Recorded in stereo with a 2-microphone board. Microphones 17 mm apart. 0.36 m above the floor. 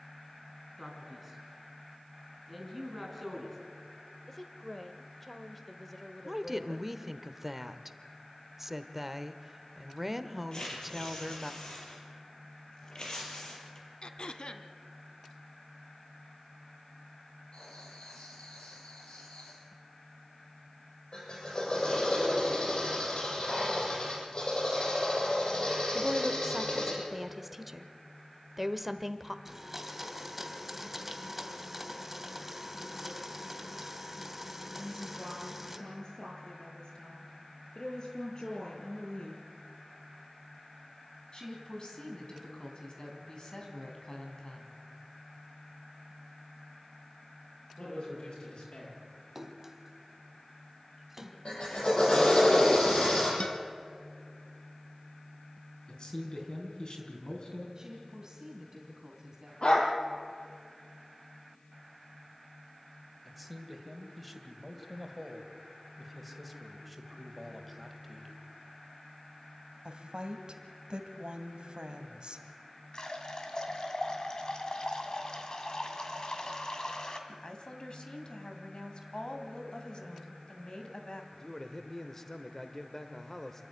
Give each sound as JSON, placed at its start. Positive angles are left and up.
{"t": 0.8, "sound": "a man speaking", "side_deg": 10, "distance_m": 5.0}
{"t": 4.3, "sound": "a woman speaking", "side_deg": 10, "distance_m": 1.3}
{"t": 6.2, "sound": "a woman speaking", "side_deg": -10, "distance_m": 0.9}
{"t": 10.5, "sound": "tearing paper", "side_deg": 45, "distance_m": 4.5}
{"t": 14.0, "sound": "throat clearing", "side_deg": 60, "distance_m": 0.9}
{"t": 17.5, "sound": "writing", "side_deg": 70, "distance_m": 5.0}
{"t": 21.1, "sound": "a drill", "side_deg": 55, "distance_m": 7.5}
{"t": 25.9, "sound": "a woman speaking", "side_deg": -10, "distance_m": 0.9}
{"t": 29.4, "sound": "a blender", "side_deg": -15, "distance_m": 2.5}
{"t": 34.8, "sound": "a woman speaking", "side_deg": 45, "distance_m": 7.0}
{"t": 41.3, "sound": "a woman speaking", "side_deg": 45, "distance_m": 3.5}
{"t": 47.8, "sound": "a man speaking", "side_deg": 70, "distance_m": 8.5}
{"t": 49.4, "sound": "a splash", "side_deg": -20, "distance_m": 1.3}
{"t": 51.5, "sound": "a drill", "side_deg": 55, "distance_m": 8.0}
{"t": 53.4, "sound": "a guitar", "side_deg": 55, "distance_m": 1.0}
{"t": 55.9, "sound": "a man speaking", "side_deg": 50, "distance_m": 4.0}
{"t": 57.8, "sound": "a woman speaking", "side_deg": -30, "distance_m": 3.0}
{"t": 59.6, "sound": "a dog barking", "side_deg": 60, "distance_m": 3.0}
{"t": 63.2, "sound": "a man speaking", "side_deg": 0, "distance_m": 2.5}
{"t": 69.8, "sound": "a woman speaking", "side_deg": -60, "distance_m": 2.0}
{"t": 72.9, "sound": "a running tap", "side_deg": 45, "distance_m": 1.9}
{"t": 77.3, "sound": "a woman speaking", "side_deg": 55, "distance_m": 2.5}
{"t": 81.3, "sound": "a man speaking", "side_deg": 25, "distance_m": 1.0}